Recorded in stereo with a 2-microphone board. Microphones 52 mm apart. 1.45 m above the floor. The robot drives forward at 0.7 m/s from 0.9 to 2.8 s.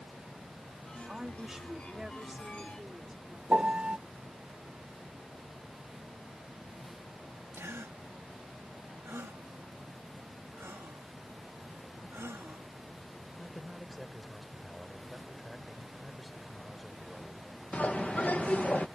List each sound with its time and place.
1.1 s a woman speaking: 15° right (ahead or behind); by 3.4 s 10° right (ahead or behind)
3.5 s a piano: 25° right (ahead or behind)
7.5 s a gasp: 60° right (ahead or behind)
13.3 s a man speaking: centre (ahead or behind)
17.7 s a bird: 25° left (ahead or behind)